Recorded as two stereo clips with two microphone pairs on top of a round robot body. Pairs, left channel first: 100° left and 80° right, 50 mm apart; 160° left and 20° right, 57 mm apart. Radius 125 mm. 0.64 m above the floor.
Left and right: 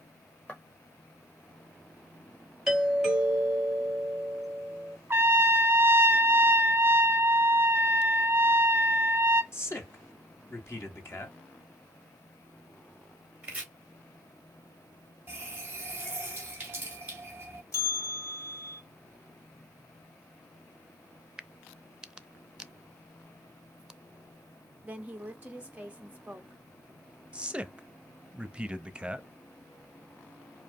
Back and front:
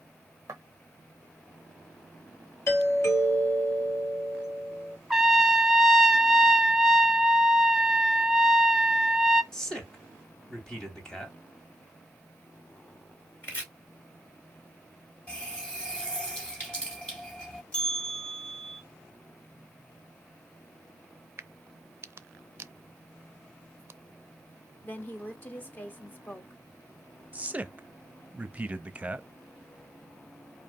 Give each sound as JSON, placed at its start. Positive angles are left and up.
{"t": 0.5, "sound": "footsteps", "azimuth_deg": 25, "distance_m": 0.8}
{"t": 2.7, "sound": "a doorbell", "azimuth_deg": -170, "distance_m": 3.0}
{"t": 5.1, "sound": "a trumpet", "azimuth_deg": -95, "distance_m": 0.8}
{"t": 9.5, "sound": "a man speaking", "azimuth_deg": 80, "distance_m": 2.0}
{"t": 13.4, "sound": "chopping", "azimuth_deg": -150, "distance_m": 2.5}
{"t": 15.3, "sound": "a running tap", "azimuth_deg": -130, "distance_m": 2.0}
{"t": 17.7, "sound": "a bell", "azimuth_deg": 95, "distance_m": 1.9}
{"t": 21.4, "sound": "a crack", "azimuth_deg": 0, "distance_m": 0.6}
{"t": 24.8, "sound": "a woman speaking", "azimuth_deg": -145, "distance_m": 1.3}
{"t": 27.3, "sound": "a man speaking", "azimuth_deg": -15, "distance_m": 0.9}